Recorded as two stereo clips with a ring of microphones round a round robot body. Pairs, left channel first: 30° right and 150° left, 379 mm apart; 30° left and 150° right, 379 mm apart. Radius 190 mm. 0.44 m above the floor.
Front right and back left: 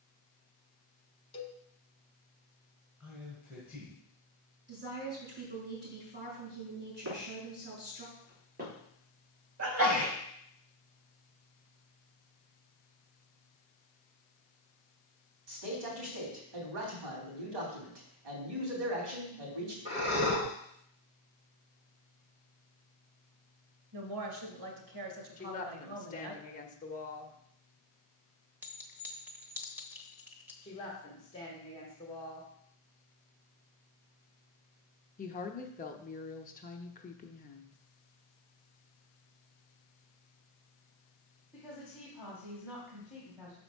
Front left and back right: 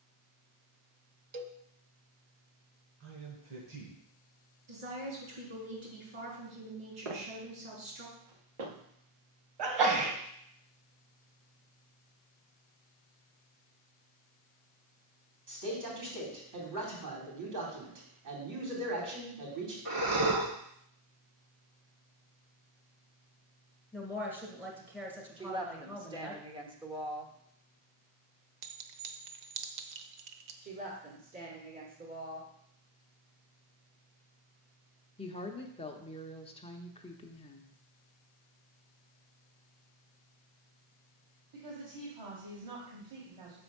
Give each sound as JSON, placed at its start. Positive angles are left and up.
{"t": 1.3, "sound": "a cowbell", "azimuth_deg": -105, "distance_m": 0.8}
{"t": 3.0, "sound": "a man speaking", "azimuth_deg": -125, "distance_m": 4.0}
{"t": 4.7, "sound": "a woman speaking", "azimuth_deg": -145, "distance_m": 5.0}
{"t": 7.0, "sound": "footsteps", "azimuth_deg": -155, "distance_m": 2.0}
{"t": 9.6, "sound": "a sneeze", "azimuth_deg": -160, "distance_m": 2.5}
{"t": 15.5, "sound": "a man speaking", "azimuth_deg": 170, "distance_m": 3.5}
{"t": 19.9, "sound": "breathing", "azimuth_deg": -135, "distance_m": 4.0}
{"t": 23.9, "sound": "a woman speaking", "azimuth_deg": 125, "distance_m": 2.0}
{"t": 25.4, "sound": "a woman speaking", "azimuth_deg": -80, "distance_m": 1.1}
{"t": 28.6, "sound": "a clink", "azimuth_deg": -125, "distance_m": 0.9}
{"t": 30.6, "sound": "a woman speaking", "azimuth_deg": -95, "distance_m": 1.5}
{"t": 35.2, "sound": "a woman speaking", "azimuth_deg": -15, "distance_m": 0.7}
{"t": 41.5, "sound": "a woman speaking", "azimuth_deg": -125, "distance_m": 2.0}